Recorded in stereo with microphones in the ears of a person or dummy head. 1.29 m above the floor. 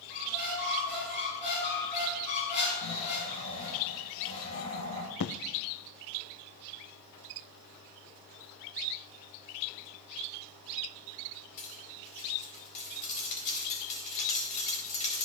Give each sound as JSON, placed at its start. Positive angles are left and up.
{"t": 0.1, "sound": "a squeak", "side_deg": 40, "distance_m": 5.5}
{"t": 2.8, "sound": "snoring", "side_deg": 40, "distance_m": 5.0}
{"t": 5.2, "sound": "an explosion", "side_deg": 60, "distance_m": 0.5}
{"t": 11.6, "sound": "cutlery clinking", "side_deg": 45, "distance_m": 3.5}